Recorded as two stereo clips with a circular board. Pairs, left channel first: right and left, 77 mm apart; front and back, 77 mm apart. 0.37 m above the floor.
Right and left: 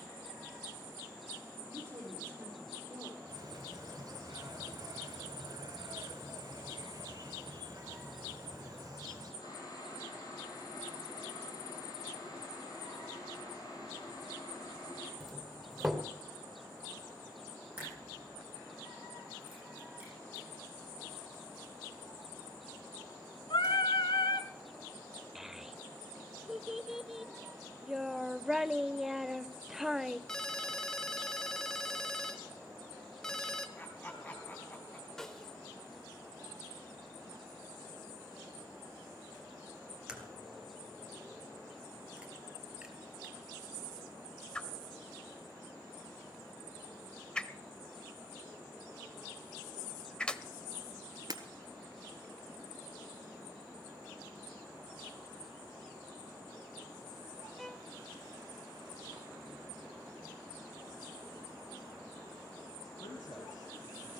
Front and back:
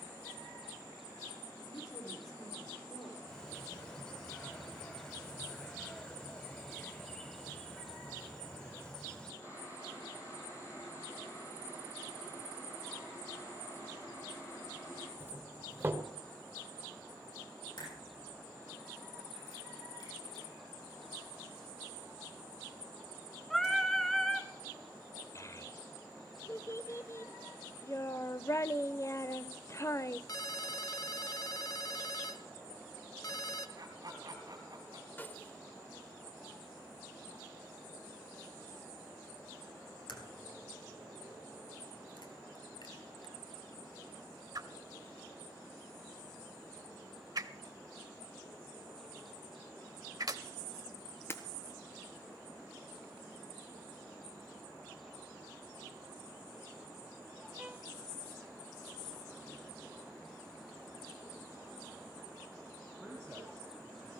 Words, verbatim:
You're running out of time.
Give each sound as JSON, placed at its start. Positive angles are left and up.
{"t": 1.7, "sound": "a woman speaking", "azimuth_deg": 30, "distance_m": 7.0}
{"t": 3.3, "sound": "a bird", "azimuth_deg": 75, "distance_m": 2.5}
{"t": 9.4, "sound": "boiling", "azimuth_deg": -50, "distance_m": 7.0}
{"t": 15.2, "sound": "a doorbell", "azimuth_deg": 180, "distance_m": 1.6}
{"t": 17.8, "sound": "a crack", "azimuth_deg": 20, "distance_m": 9.0}
{"t": 23.5, "sound": "singing", "azimuth_deg": -85, "distance_m": 0.8}
{"t": 25.4, "sound": "a child speaking", "azimuth_deg": 10, "distance_m": 0.5}
{"t": 30.3, "sound": "a ringtone", "azimuth_deg": -5, "distance_m": 0.9}
{"t": 33.8, "sound": "laughter", "azimuth_deg": -155, "distance_m": 2.5}
{"t": 35.2, "sound": "a snare drum", "azimuth_deg": -15, "distance_m": 0.9}
{"t": 40.1, "sound": "a crack", "azimuth_deg": 15, "distance_m": 1.9}
{"t": 44.5, "sound": "a whoosh", "azimuth_deg": -165, "distance_m": 0.7}
{"t": 51.3, "sound": "breaking glass", "azimuth_deg": 60, "distance_m": 1.3}
{"t": 57.6, "sound": "a violin", "azimuth_deg": -160, "distance_m": 0.9}
{"t": 63.0, "sound": "a man speaking", "azimuth_deg": -85, "distance_m": 3.5}